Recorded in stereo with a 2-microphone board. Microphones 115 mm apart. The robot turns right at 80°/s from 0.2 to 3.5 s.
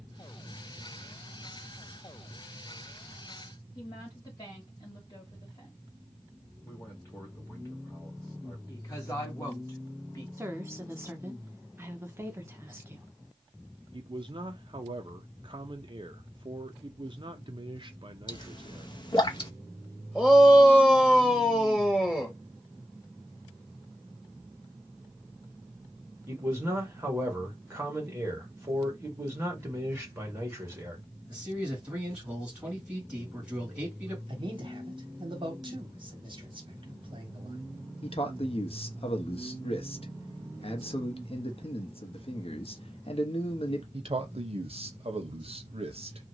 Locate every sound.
3.8 s a woman speaking: 40° left (ahead or behind), 2 m
6.6 s a man speaking: 20° left (ahead or behind), 1.7 m
8.7 s a woman speaking: 30° left (ahead or behind), 1.6 m
10.4 s a woman speaking: 20° right (ahead or behind), 0.7 m
13.9 s a man speaking: 45° right (ahead or behind), 0.7 m
18.3 s a pop: 40° left (ahead or behind), 0.6 m
20.1 s a shout: 10° left (ahead or behind), 0.6 m
26.3 s a man speaking: 20° right (ahead or behind), 1.4 m
31.3 s a man speaking: 10° right (ahead or behind), 2 m
34.3 s a man speaking: 45° right (ahead or behind), 1.3 m
38.0 s a man speaking: 55° left (ahead or behind), 0.7 m
43.9 s a man speaking: 60° right (ahead or behind), 0.8 m